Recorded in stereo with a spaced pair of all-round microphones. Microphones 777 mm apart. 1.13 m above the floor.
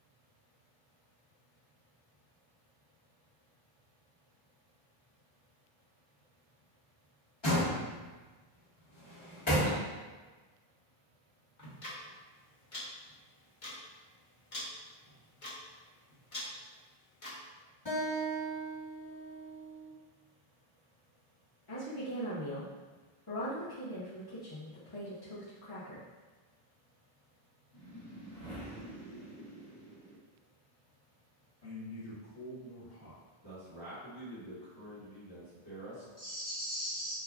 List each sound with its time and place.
7.4 s a door slam: 30° left (ahead or behind), 1.2 m
11.6 s ticking: 80° left, 1.0 m
17.9 s a guitar: 25° left (ahead or behind), 1.8 m
21.7 s a woman speaking: 35° left (ahead or behind), 0.6 m
27.7 s a whoosh: 65° left (ahead or behind), 1.2 m
31.6 s a man speaking: 50° left (ahead or behind), 1.4 m
33.4 s a man speaking: 30° left (ahead or behind), 1.6 m
36.2 s a rattle: 25° left (ahead or behind), 1.1 m